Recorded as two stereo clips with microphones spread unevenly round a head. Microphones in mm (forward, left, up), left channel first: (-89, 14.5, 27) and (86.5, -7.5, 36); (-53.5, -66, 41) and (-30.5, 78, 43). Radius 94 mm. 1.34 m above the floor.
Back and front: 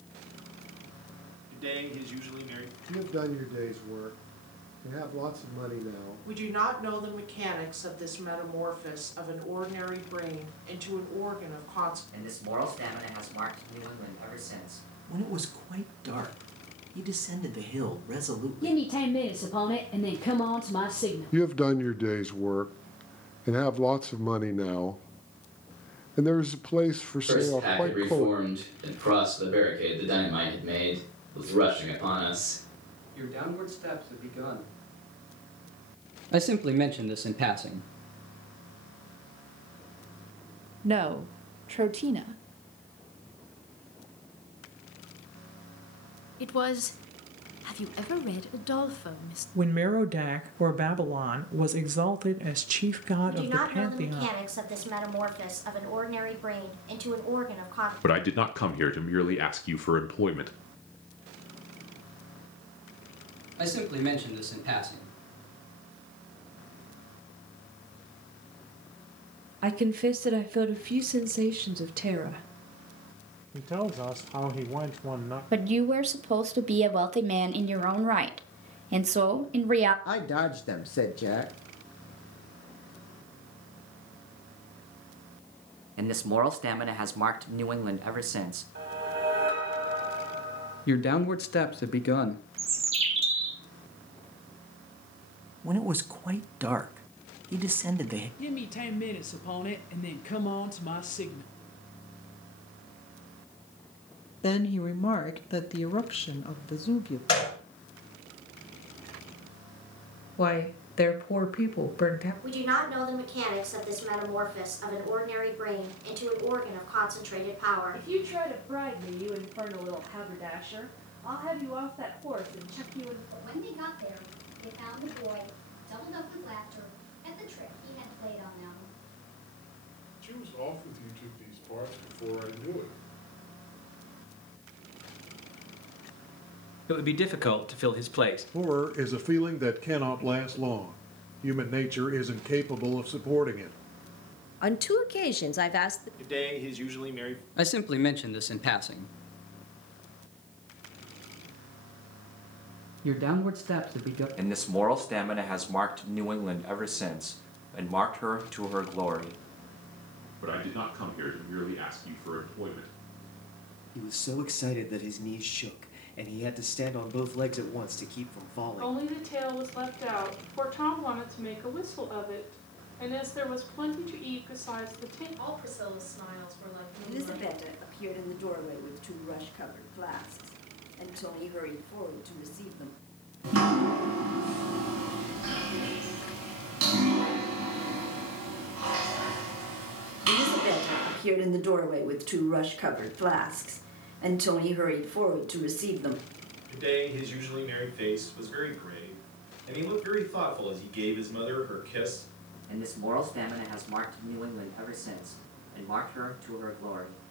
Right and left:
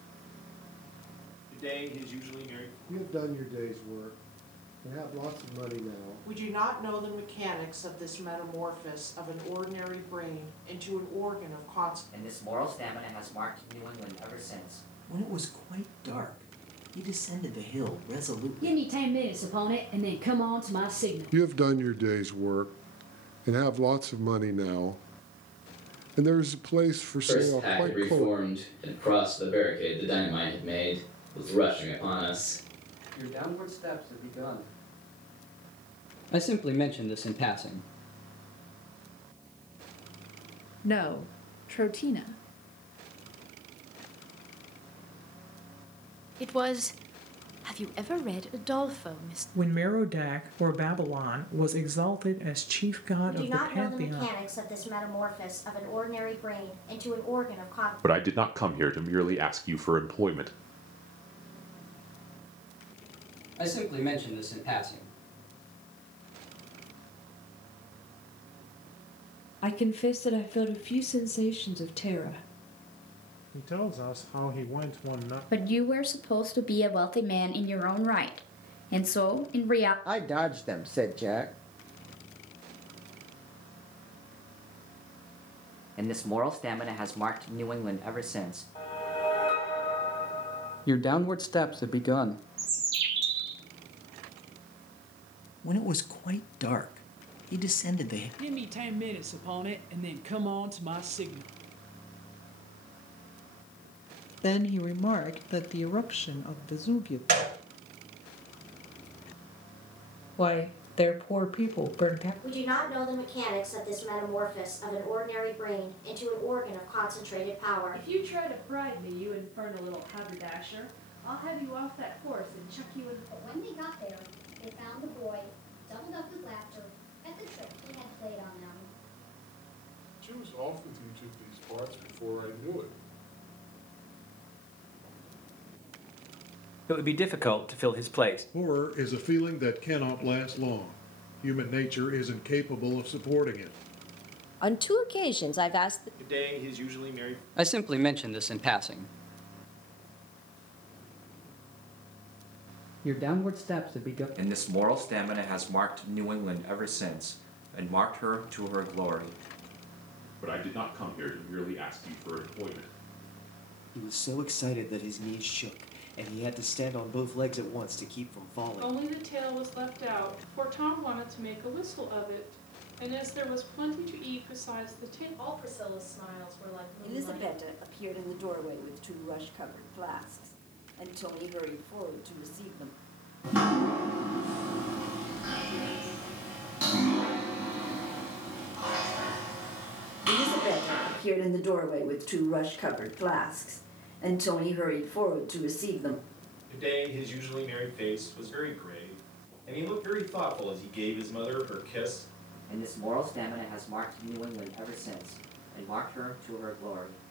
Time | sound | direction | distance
1.5 | a man speaking | 20° right | 2 m
2.9 | a man speaking | 10° left | 1.3 m
6.2 | a woman speaking | 20° left | 3.5 m
12.1 | a man speaking | 15° right | 7.5 m
15.1 | a man speaking | 25° left | 2 m
18.6 | a woman speaking | 105° left | 1.4 m
21.3 | a man speaking | 90° left | 0.5 m
27.3 | a man speaking | 15° right | 6 m
33.1 | a man speaking | 15° left | 7.5 m
36.3 | a man speaking | 50° right | 0.6 m
40.8 | a woman speaking | 65° right | 0.7 m
46.4 | a woman speaking | 170° left | 0.8 m
49.5 | a woman speaking | 40° left | 0.9 m
53.3 | a woman speaking | 25° right | 2 m
58.0 | a man speaking | 150° left | 0.5 m
63.6 | a man speaking | 30° right | 3.5 m
69.6 | a woman speaking | 50° right | 0.9 m
73.5 | a man speaking | 75° right | 0.6 m
75.5 | a woman speaking | 60° right | 0.8 m
80.0 | a woman speaking | 165° left | 0.6 m
86.0 | a man speaking | 5° right | 0.7 m
88.8 | a whoosh | 35° right | 2 m
90.9 | a man speaking | 160° right | 0.9 m
92.6 | a bird | 50° left | 1.2 m
95.6 | a man speaking | 85° right | 0.8 m
98.4 | a woman speaking | 125° left | 0.9 m
104.4 | a woman speaking | 135° right | 0.7 m
107.3 | a gunshot | 110° left | 6 m
110.4 | a woman speaking | 150° right | 1.3 m
112.4 | a woman speaking | 30° right | 5 m
117.9 | a woman speaking | 60° left | 2.5 m
123.3 | a woman speaking | 15° right | 9 m
130.2 | a man speaking | 135° left | 4.5 m
136.9 | a man speaking | 175° right | 1.0 m
138.5 | a man speaking | 85° right | 0.6 m
144.6 | a woman speaking | 155° right | 0.7 m
146.2 | a man speaking | 85° left | 1.7 m
147.6 | a man speaking | 165° left | 0.6 m
153.0 | a man speaking | 5° right | 1.0 m
154.4 | a man speaking | 80° left | 1.4 m
160.4 | a man speaking | straight ahead | 2 m
163.9 | a man speaking | 150° right | 1.0 m
168.8 | a woman speaking | 95° left | 4.5 m
175.4 | a woman speaking | 5° right | 7 m
177.0 | a woman speaking | 135° left | 3 m
183.4 | dripping | straight ahead | 5 m
190.3 | a woman speaking | 25° right | 3 m
196.7 | a man speaking | 10° right | 8 m
202.7 | a man speaking | 5° left | 9 m